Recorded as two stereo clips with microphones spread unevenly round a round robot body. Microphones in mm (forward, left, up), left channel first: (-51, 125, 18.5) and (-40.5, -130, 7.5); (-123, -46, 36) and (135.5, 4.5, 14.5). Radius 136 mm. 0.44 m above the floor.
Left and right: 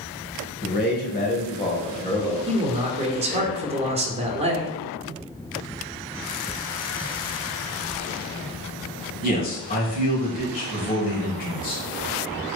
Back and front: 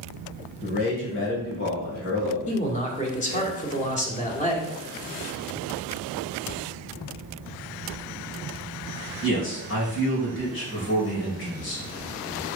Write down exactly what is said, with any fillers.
The rage of Madame Duval on her alone. He will not break his heart for the loss of that leg. Yes, I feel the ditch before the entrance.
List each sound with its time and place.
0.6 s a man speaking: 135° left, 2.5 m; by 3.5 s 175° left, 3.5 m
2.5 s a man speaking: 125° right, 1.4 m
9.2 s a man speaking: 145° left, 2.5 m